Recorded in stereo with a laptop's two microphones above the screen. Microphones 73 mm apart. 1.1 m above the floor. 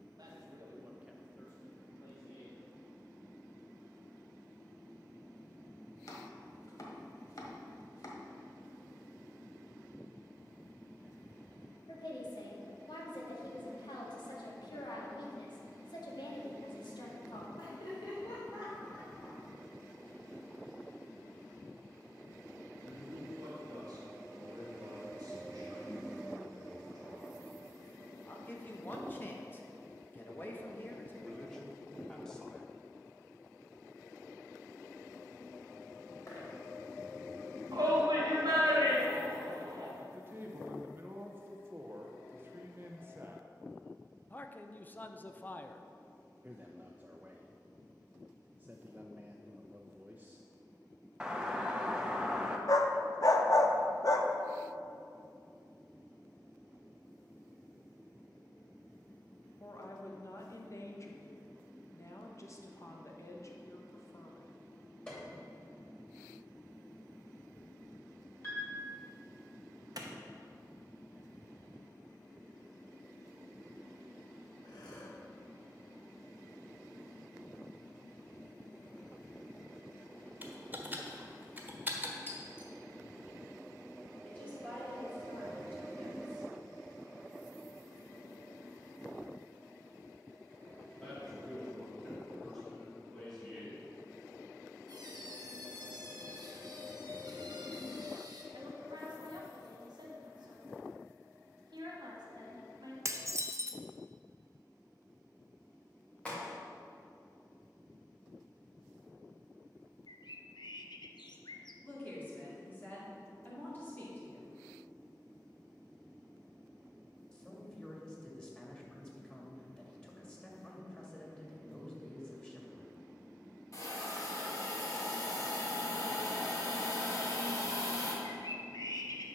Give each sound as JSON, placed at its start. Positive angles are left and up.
{"t": 0.2, "sound": "a man speaking", "side_deg": -60, "distance_m": 1.5}
{"t": 6.1, "sound": "chopping", "side_deg": 50, "distance_m": 1.6}
{"t": 11.9, "sound": "a woman speaking", "side_deg": 80, "distance_m": 2.0}
{"t": 17.6, "sound": "laughter", "side_deg": 80, "distance_m": 3.5}
{"t": 22.8, "sound": "a man speaking", "side_deg": -55, "distance_m": 1.9}
{"t": 28.2, "sound": "a man speaking", "side_deg": 25, "distance_m": 1.4}
{"t": 31.2, "sound": "a man speaking", "side_deg": 5, "distance_m": 1.6}
{"t": 36.3, "sound": "a dropped coin", "side_deg": 45, "distance_m": 2.5}
{"t": 37.7, "sound": "a shout", "side_deg": -60, "distance_m": 2.5}
{"t": 40.0, "sound": "a man speaking", "side_deg": -30, "distance_m": 0.9}
{"t": 44.3, "sound": "a man speaking", "side_deg": 25, "distance_m": 0.5}
{"t": 46.4, "sound": "a man speaking", "side_deg": -20, "distance_m": 0.7}
{"t": 51.2, "sound": "a doorbell", "side_deg": -10, "distance_m": 1.0}
{"t": 52.7, "sound": "a dog barking", "side_deg": 50, "distance_m": 0.7}
{"t": 59.6, "sound": "a woman speaking", "side_deg": 45, "distance_m": 0.9}
{"t": 65.1, "sound": "a piano", "side_deg": 10, "distance_m": 2.5}
{"t": 68.4, "sound": "a piano", "side_deg": 35, "distance_m": 3.0}
{"t": 70.0, "sound": "a clap", "side_deg": -55, "distance_m": 1.0}
{"t": 74.6, "sound": "breathing", "side_deg": 60, "distance_m": 2.5}
{"t": 80.4, "sound": "typing on a keyboard", "side_deg": -25, "distance_m": 1.3}
{"t": 82.3, "sound": "breaking glass", "side_deg": 25, "distance_m": 1.7}
{"t": 84.2, "sound": "a woman speaking", "side_deg": 25, "distance_m": 3.0}
{"t": 91.0, "sound": "a man speaking", "side_deg": 15, "distance_m": 3.0}
{"t": 94.9, "sound": "a squeak", "side_deg": -60, "distance_m": 1.3}
{"t": 98.5, "sound": "a woman speaking", "side_deg": -80, "distance_m": 1.8}
{"t": 103.0, "sound": "dishes clattering", "side_deg": -40, "distance_m": 0.7}
{"t": 106.2, "sound": "a crack", "side_deg": 20, "distance_m": 1.8}
{"t": 110.1, "sound": "a bird", "side_deg": 80, "distance_m": 0.6}
{"t": 111.8, "sound": "a woman speaking", "side_deg": 25, "distance_m": 2.0}
{"t": 117.3, "sound": "a man speaking", "side_deg": 15, "distance_m": 2.5}
{"t": 123.7, "sound": "a hiss", "side_deg": 50, "distance_m": 1.6}
{"t": 128.2, "sound": "a bird", "side_deg": 55, "distance_m": 0.8}